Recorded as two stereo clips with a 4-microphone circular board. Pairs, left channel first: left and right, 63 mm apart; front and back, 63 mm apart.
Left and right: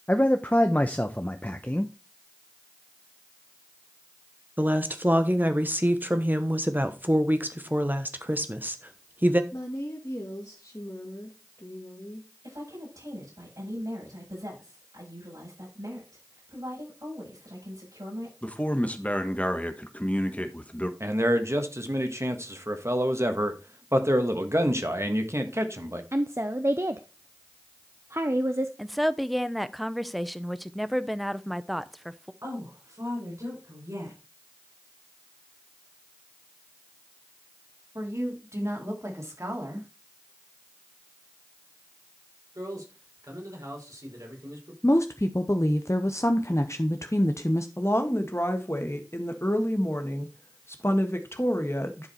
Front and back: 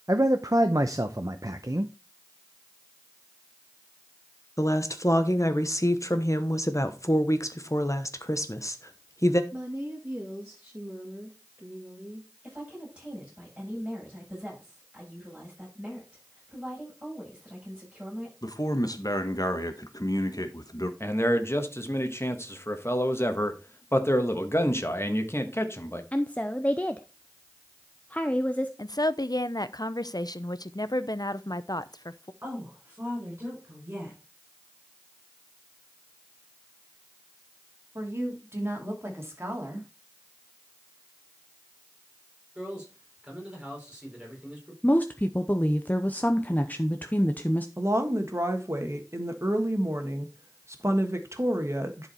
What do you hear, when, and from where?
0.1 s a man speaking: 150° left, 0.6 m
4.6 s a woman speaking: 35° right, 1.0 m
9.5 s a woman speaking: 120° left, 2 m
12.4 s a woman speaking: 105° right, 7 m
18.4 s a man speaking: 20° left, 1.2 m
21.0 s a man speaking: 50° right, 1.3 m
26.1 s a woman speaking: 60° right, 0.6 m
28.8 s a woman speaking: straight ahead, 0.6 m
32.4 s a woman speaking: 125° right, 5.5 m
38.0 s a woman speaking: 130° right, 2.5 m
42.5 s a man speaking: 105° right, 4.5 m
44.8 s a woman speaking: 60° left, 0.7 m
47.8 s a woman speaking: 135° left, 1.5 m